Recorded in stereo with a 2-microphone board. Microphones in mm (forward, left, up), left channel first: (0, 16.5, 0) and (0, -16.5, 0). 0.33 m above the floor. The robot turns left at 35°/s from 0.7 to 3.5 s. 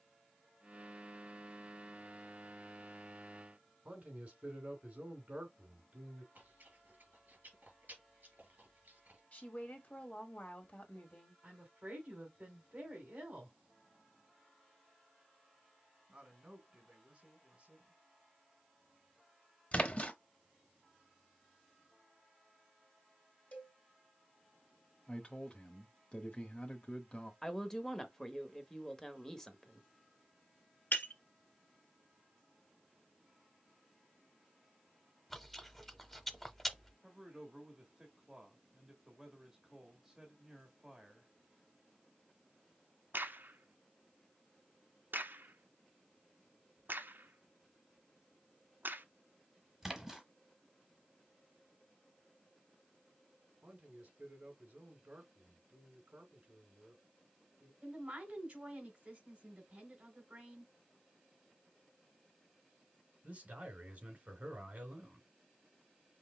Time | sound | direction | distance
3.9 | a man speaking | 40° right (ahead or behind) | 3.5 m
6.3 | chewing | 60° right (ahead or behind) | 2.5 m
9.3 | a woman speaking | 50° left (ahead or behind) | 1.7 m
11.4 | a woman speaking | 35° right (ahead or behind) | 2.5 m
16.1 | a man speaking | 35° right (ahead or behind) | 3 m
19.7 | a splash | 40° left (ahead or behind) | 0.9 m
23.5 | a cowbell | 45° left (ahead or behind) | 2 m
25.1 | a man speaking | 35° left (ahead or behind) | 1.1 m
27.4 | a woman speaking | 15° left (ahead or behind) | 0.8 m
30.9 | breaking glass | 70° left (ahead or behind) | 1.5 m
35.3 | chewing | 5° left (ahead or behind) | 0.7 m
37.0 | a man speaking | 10° right (ahead or behind) | 1.4 m
43.1 | a crack | 80° right | 0.7 m
49.8 | a splash | 5° right (ahead or behind) | 1.3 m
53.6 | a man speaking | 55° right (ahead or behind) | 3.5 m
57.8 | a woman speaking | 40° right (ahead or behind) | 3 m
63.2 | a man speaking | 40° right (ahead or behind) | 3.5 m